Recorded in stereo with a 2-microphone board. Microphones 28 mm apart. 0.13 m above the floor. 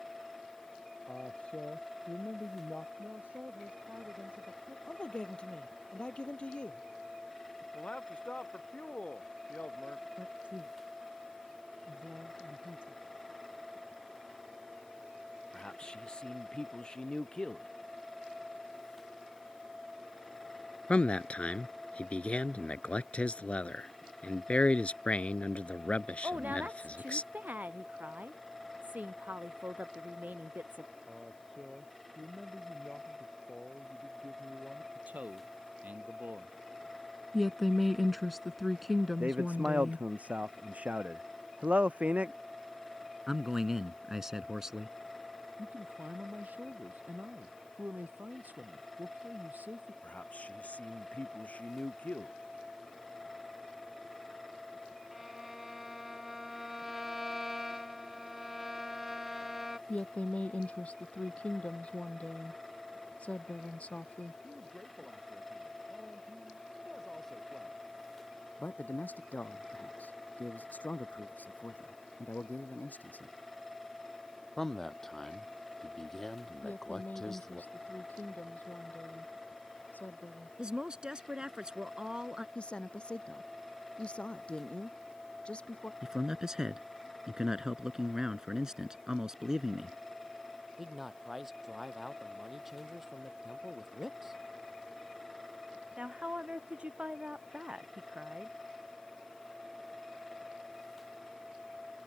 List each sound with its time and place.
1.1 s a man speaking: 40° left (ahead or behind)
3.0 s a woman speaking: 55° right (ahead or behind)
4.9 s a man speaking: 40° left (ahead or behind)
7.7 s a man speaking: 40° left (ahead or behind)
10.2 s a man speaking: 40° right (ahead or behind)
15.5 s a man speaking: 30° left (ahead or behind)
20.9 s a man speaking: 45° left (ahead or behind)
26.2 s a woman speaking: 80° right
31.1 s a man speaking: centre (ahead or behind)
35.0 s a man speaking: 70° right (ahead or behind)
37.3 s a woman speaking: centre (ahead or behind)
39.2 s a man speaking: 50° right (ahead or behind)
43.3 s a man speaking: 20° right (ahead or behind)
45.6 s a man speaking: 70° right (ahead or behind)
50.0 s a man speaking: 55° left (ahead or behind)
55.1 s a violin: 10° right (ahead or behind)
59.9 s a woman speaking: 50° left (ahead or behind)
64.4 s a man speaking: 15° left (ahead or behind)
68.6 s a man speaking: 75° left (ahead or behind)
74.6 s a man speaking: 15° left (ahead or behind)
76.6 s a woman speaking: 70° left (ahead or behind)
80.6 s a woman speaking: 30° right (ahead or behind)
82.5 s a woman speaking: 35° left (ahead or behind)
86.0 s a man speaking: 25° right (ahead or behind)
90.8 s a man speaking: 10° right (ahead or behind)
96.0 s a woman speaking: 45° right (ahead or behind)